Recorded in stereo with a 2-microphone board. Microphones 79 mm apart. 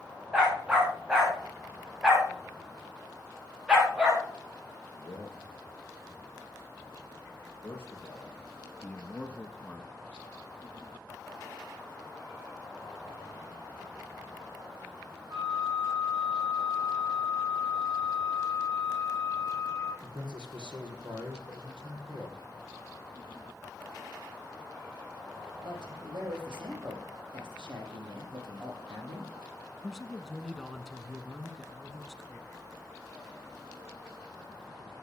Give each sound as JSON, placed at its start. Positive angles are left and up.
{"t": 0.3, "sound": "a dog barking", "side_deg": -10, "distance_m": 4.0}
{"t": 4.9, "sound": "a man speaking", "side_deg": 35, "distance_m": 2.5}
{"t": 8.8, "sound": "a man speaking", "side_deg": 15, "distance_m": 1.1}
{"t": 15.3, "sound": "a flute", "side_deg": -75, "distance_m": 7.0}
{"t": 20.0, "sound": "a man speaking", "side_deg": -65, "distance_m": 3.5}
{"t": 25.6, "sound": "a man speaking", "side_deg": -75, "distance_m": 5.0}
{"t": 29.8, "sound": "a man speaking", "side_deg": 5, "distance_m": 1.1}